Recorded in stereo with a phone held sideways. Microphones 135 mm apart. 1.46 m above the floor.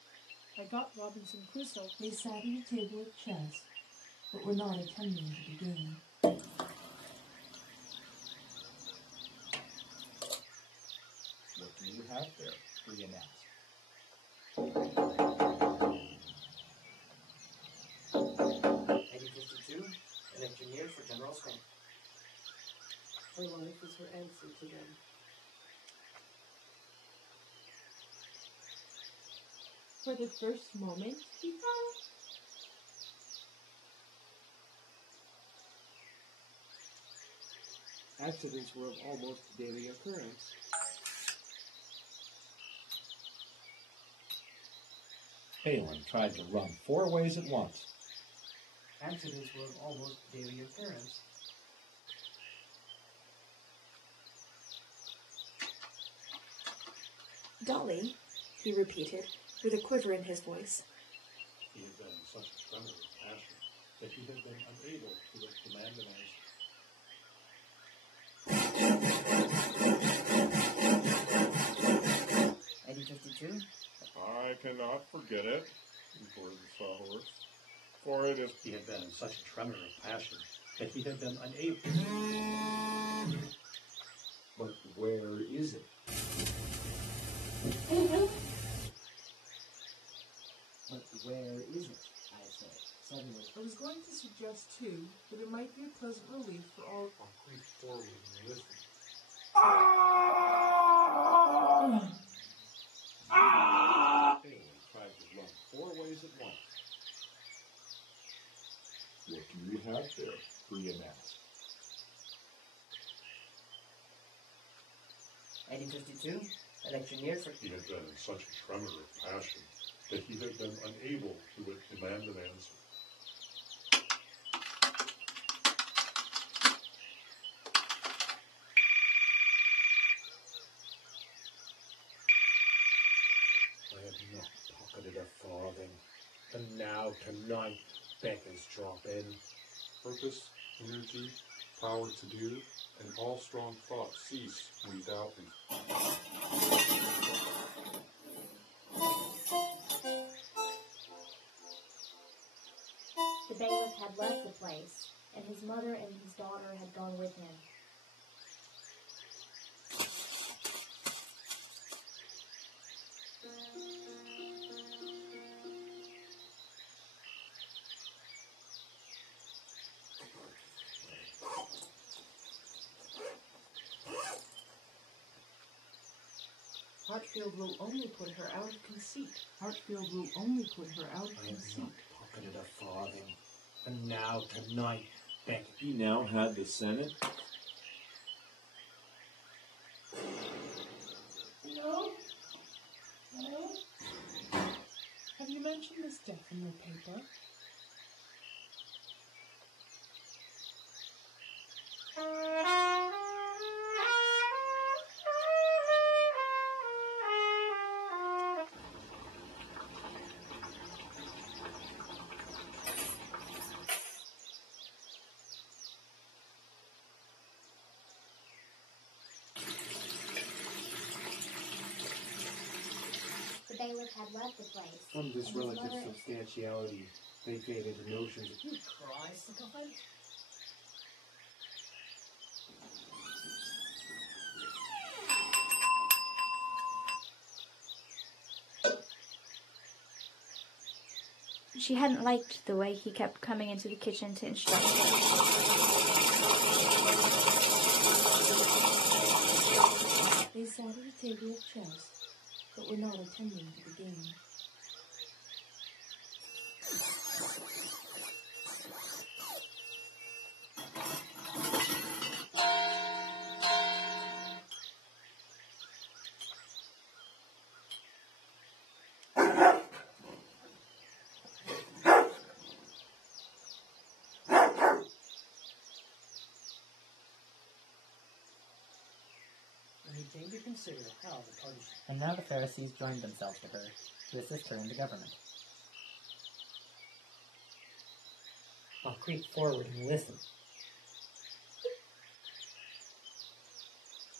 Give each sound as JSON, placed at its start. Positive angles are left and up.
{"t": 0.6, "sound": "a woman speaking", "side_deg": 55, "distance_m": 0.9}
{"t": 2.0, "sound": "a woman speaking", "side_deg": 5, "distance_m": 1.4}
{"t": 6.2, "sound": "dripping", "side_deg": 40, "distance_m": 0.6}
{"t": 9.5, "sound": "a snare drum", "side_deg": -15, "distance_m": 0.8}
{"t": 11.6, "sound": "a man speaking", "side_deg": 0, "distance_m": 1.3}
{"t": 14.6, "sound": "knocking", "side_deg": -25, "distance_m": 1.0}
{"t": 19.1, "sound": "a man speaking", "side_deg": 55, "distance_m": 2.5}
{"t": 23.4, "sound": "a woman speaking", "side_deg": 50, "distance_m": 2.5}
{"t": 30.1, "sound": "a woman speaking", "side_deg": 60, "distance_m": 0.7}
{"t": 31.6, "sound": "a flute", "side_deg": 50, "distance_m": 3.0}
{"t": 38.2, "sound": "a man speaking", "side_deg": -55, "distance_m": 0.6}
{"t": 40.7, "sound": "a camera shutter", "side_deg": -20, "distance_m": 1.2}
{"t": 42.9, "sound": "a clink", "side_deg": 60, "distance_m": 3.0}
{"t": 45.6, "sound": "a man speaking", "side_deg": -65, "distance_m": 0.6}
{"t": 49.0, "sound": "a man speaking", "side_deg": 75, "distance_m": 3.0}
{"t": 55.6, "sound": "typing on a keyboard", "side_deg": 20, "distance_m": 1.5}
{"t": 57.6, "sound": "a woman speaking", "side_deg": -70, "distance_m": 0.7}
{"t": 61.7, "sound": "a man speaking", "side_deg": 50, "distance_m": 1.7}
{"t": 68.5, "sound": "sawing", "side_deg": -85, "distance_m": 0.7}
{"t": 72.8, "sound": "a man speaking", "side_deg": -20, "distance_m": 1.1}
{"t": 74.2, "sound": "a man speaking", "side_deg": -80, "distance_m": 0.7}
{"t": 78.6, "sound": "a man speaking", "side_deg": 10, "distance_m": 1.5}
{"t": 81.8, "sound": "a phone buzzing", "side_deg": 55, "distance_m": 2.0}
{"t": 84.6, "sound": "a man speaking", "side_deg": 45, "distance_m": 1.3}
{"t": 86.1, "sound": "a thud", "side_deg": 65, "distance_m": 3.0}
{"t": 87.9, "sound": "a child speaking", "side_deg": 75, "distance_m": 3.0}
{"t": 90.9, "sound": "a man speaking", "side_deg": 70, "distance_m": 3.0}
{"t": 93.5, "sound": "a woman speaking", "side_deg": 35, "distance_m": 2.0}
{"t": 97.2, "sound": "a man speaking", "side_deg": 60, "distance_m": 1.7}
{"t": 99.5, "sound": "a scream", "side_deg": 45, "distance_m": 1.0}
{"t": 104.4, "sound": "a man speaking", "side_deg": 80, "distance_m": 1.1}
{"t": 109.3, "sound": "a man speaking", "side_deg": 65, "distance_m": 1.2}
{"t": 115.7, "sound": "a man speaking", "side_deg": 55, "distance_m": 2.5}
{"t": 117.6, "sound": "a man speaking", "side_deg": 50, "distance_m": 2.0}
{"t": 123.9, "sound": "typing on a keyboard", "side_deg": -5, "distance_m": 0.7}
{"t": 128.8, "sound": "a phone ringing", "side_deg": -60, "distance_m": 0.8}
{"t": 133.9, "sound": "a man speaking", "side_deg": 70, "distance_m": 3.0}
{"t": 140.0, "sound": "a man speaking", "side_deg": 45, "distance_m": 1.4}
{"t": 145.7, "sound": "dishes clattering", "side_deg": 55, "distance_m": 1.6}
{"t": 149.0, "sound": "a ringtone", "side_deg": 55, "distance_m": 1.4}
{"t": 153.5, "sound": "a woman speaking", "side_deg": 80, "distance_m": 1.9}
{"t": 159.9, "sound": "crumpling", "side_deg": -35, "distance_m": 1.1}
{"t": 163.4, "sound": "a piano", "side_deg": 80, "distance_m": 3.0}
{"t": 170.2, "sound": "a zipper", "side_deg": 5, "distance_m": 1.2}
{"t": 177.1, "sound": "a woman speaking", "side_deg": 40, "distance_m": 1.3}
{"t": 179.6, "sound": "a woman speaking", "side_deg": 5, "distance_m": 1.6}
{"t": 181.4, "sound": "a man speaking", "side_deg": 50, "distance_m": 1.8}
{"t": 185.8, "sound": "a man speaking", "side_deg": -65, "distance_m": 0.7}
{"t": 187.2, "sound": "a crack", "side_deg": 15, "distance_m": 0.9}
{"t": 190.1, "sound": "an explosion", "side_deg": 60, "distance_m": 3.0}
{"t": 191.6, "sound": "a child speaking", "side_deg": -45, "distance_m": 0.5}
{"t": 194.0, "sound": "a drawer", "side_deg": 40, "distance_m": 3.0}
{"t": 195.4, "sound": "a woman speaking", "side_deg": -50, "distance_m": 0.6}
{"t": 202.2, "sound": "a trumpet", "side_deg": 75, "distance_m": 2.5}
{"t": 208.7, "sound": "boiling", "side_deg": 45, "distance_m": 2.5}
{"t": 212.9, "sound": "keys jangling", "side_deg": 65, "distance_m": 1.1}
{"t": 219.6, "sound": "a running tap", "side_deg": 10, "distance_m": 0.7}
{"t": 223.7, "sound": "a woman speaking", "side_deg": 50, "distance_m": 1.1}
{"t": 225.1, "sound": "a man speaking", "side_deg": 65, "distance_m": 1.3}
{"t": 228.6, "sound": "a man speaking", "side_deg": 35, "distance_m": 1.3}
{"t": 232.7, "sound": "a squeak", "side_deg": 40, "distance_m": 2.0}
{"t": 235.3, "sound": "a doorbell", "side_deg": -70, "distance_m": 0.8}
{"t": 238.8, "sound": "a cowbell", "side_deg": 45, "distance_m": 0.8}
{"t": 241.8, "sound": "a woman speaking", "side_deg": 10, "distance_m": 0.6}
{"t": 244.7, "sound": "boiling", "side_deg": -40, "distance_m": 0.9}
{"t": 250.5, "sound": "a woman speaking", "side_deg": -75, "distance_m": 0.8}
{"t": 256.4, "sound": "a squeak", "side_deg": 25, "distance_m": 0.6}
{"t": 260.8, "sound": "dishes clattering", "side_deg": 10, "distance_m": 1.8}
{"t": 262.5, "sound": "a bell", "side_deg": 40, "distance_m": 0.7}
{"t": 264.7, "sound": "a clink", "side_deg": 45, "distance_m": 1.2}
{"t": 269.4, "sound": "a dog barking", "side_deg": -15, "distance_m": 1.0}
{"t": 280.0, "sound": "a man speaking", "side_deg": 75, "distance_m": 1.5}
{"t": 282.1, "sound": "a man speaking", "side_deg": -40, "distance_m": 0.7}
{"t": 289.0, "sound": "a man speaking", "side_deg": -70, "distance_m": 0.9}
{"t": 291.8, "sound": "a cowbell", "side_deg": 55, "distance_m": 1.3}